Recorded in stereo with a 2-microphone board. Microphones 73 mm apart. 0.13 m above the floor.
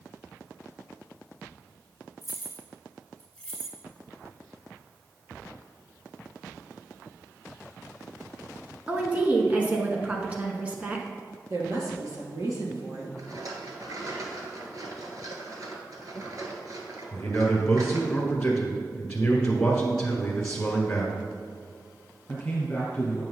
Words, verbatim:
Oh, indeed, I say with a proper tone of respect. There must be some reason for it. He neither boasted nor predicted, continuing to watch intently the swelling battle. I came back to the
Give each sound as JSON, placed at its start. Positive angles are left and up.
{"t": 2.2, "sound": "keys jangling", "side_deg": 35, "distance_m": 1.2}
{"t": 8.9, "sound": "a woman speaking", "side_deg": -20, "distance_m": 1.1}
{"t": 11.5, "sound": "a woman speaking", "side_deg": -55, "distance_m": 2.0}
{"t": 13.2, "sound": "a rattle", "side_deg": -55, "distance_m": 1.3}
{"t": 17.1, "sound": "a man speaking", "side_deg": 10, "distance_m": 1.5}
{"t": 22.3, "sound": "a man speaking", "side_deg": 15, "distance_m": 2.0}